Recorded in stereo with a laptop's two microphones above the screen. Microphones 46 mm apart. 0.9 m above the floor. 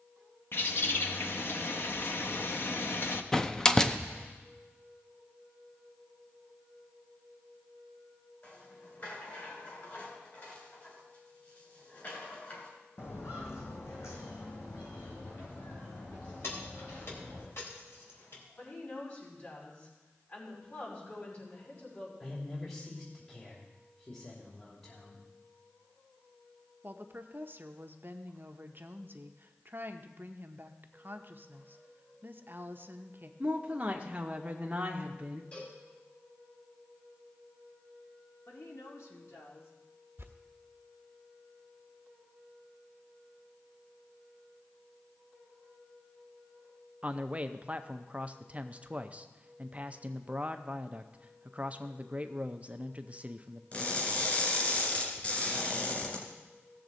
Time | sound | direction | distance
0.5 | a bird | 55° left (ahead or behind) | 0.6 m
3.3 | a door slam | 10° left (ahead or behind) | 0.6 m
8.4 | a rattle | 45° left (ahead or behind) | 2.5 m
13.0 | footsteps | 50° left (ahead or behind) | 2.5 m
16.4 | keys jangling | 60° left (ahead or behind) | 3.5 m
18.6 | a woman speaking | 40° left (ahead or behind) | 6 m
22.2 | a man speaking | 25° left (ahead or behind) | 3 m
26.8 | a woman speaking | 45° right (ahead or behind) | 0.8 m
33.4 | a woman speaking | 25° right (ahead or behind) | 0.8 m
35.5 | a cowbell | 30° left (ahead or behind) | 4.5 m
38.5 | a woman speaking | 75° left (ahead or behind) | 2.5 m
40.2 | tearing paper | 55° right (ahead or behind) | 1.3 m
47.0 | a man speaking | 30° right (ahead or behind) | 0.5 m
53.7 | crushing | 35° left (ahead or behind) | 2.5 m